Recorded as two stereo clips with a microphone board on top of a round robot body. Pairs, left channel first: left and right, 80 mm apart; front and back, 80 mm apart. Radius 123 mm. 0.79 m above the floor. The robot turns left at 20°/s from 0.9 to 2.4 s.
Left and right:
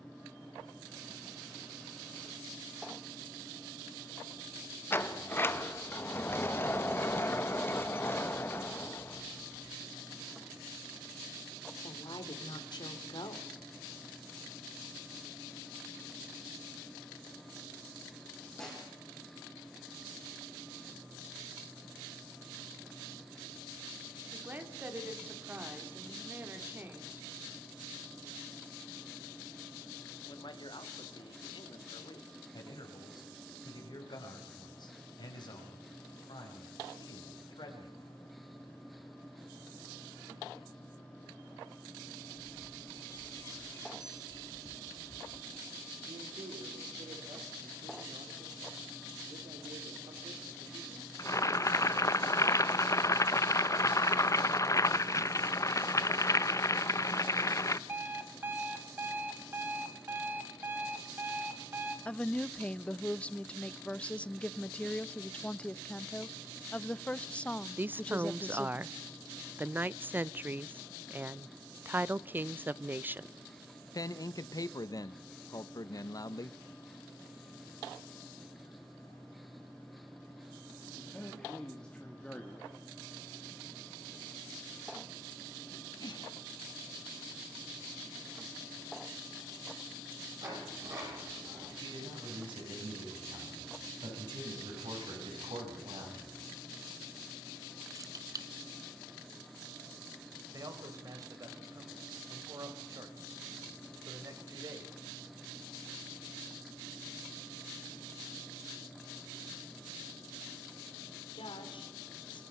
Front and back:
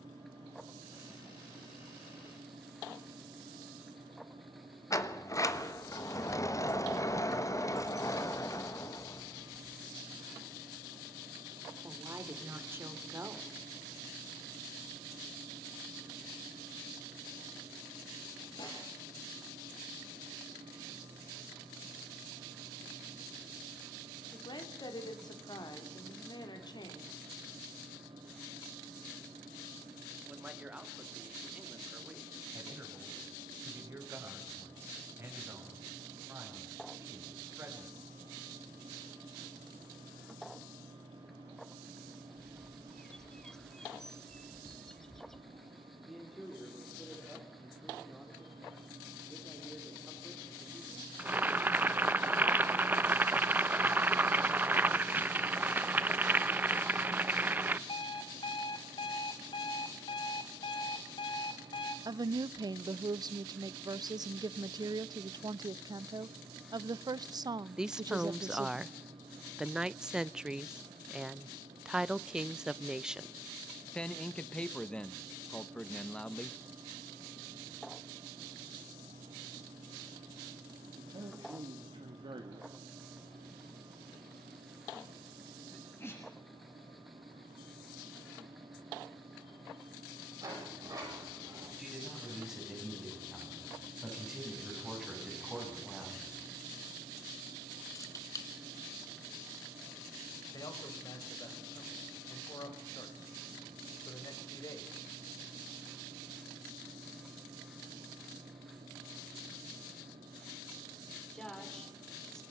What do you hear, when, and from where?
4.9 s a sliding door: 35° left, 1.4 m
11.8 s a woman speaking: 120° left, 2.5 m
18.6 s a snare drum: 5° left, 10 m
24.3 s a woman speaking: 25° right, 3 m
30.3 s a man speaking: 105° left, 2.5 m
32.5 s a man speaking: 120° left, 4.5 m
42.4 s a bird: 80° left, 0.7 m
46.1 s a man speaking: 90° right, 3 m
51.2 s boiling: 120° left, 0.9 m
57.9 s an alarm clock: 25° right, 2 m
62.0 s a woman speaking: 160° left, 0.6 m
67.8 s a woman speaking: 110° right, 0.6 m
73.9 s a man speaking: 75° left, 1.0 m
80.9 s a man speaking: 170° left, 2.0 m
85.7 s a sneeze: 60° left, 7.5 m
90.4 s a sliding door: 135° right, 9 m
91.8 s a man speaking: 95° right, 8.5 m
98.0 s keys jangling: 45° right, 1.3 m
100.5 s a man speaking: 45° right, 4 m
111.3 s a woman speaking: 80° left, 3 m